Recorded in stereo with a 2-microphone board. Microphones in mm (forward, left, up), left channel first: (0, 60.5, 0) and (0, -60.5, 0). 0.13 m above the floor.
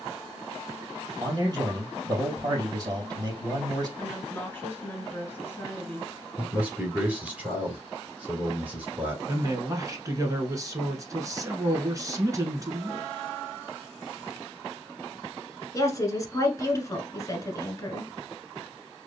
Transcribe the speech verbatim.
On their journey, the whole party resolved to make one more... An obnoxious member of society. It must be Grace's child, said old Missus Platt. Then they lashed together with swords till several were smitten to death. Yes, it is quite beautiful, he said to the Emperor.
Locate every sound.
1.2 s a man speaking: 30° right (ahead or behind), 2.5 m
4.0 s a woman speaking: 15° left (ahead or behind), 1.8 m
6.4 s a man speaking: 10° right (ahead or behind), 2.5 m
9.3 s a man speaking: 30° right (ahead or behind), 1.2 m
15.7 s a woman speaking: 30° left (ahead or behind), 1.2 m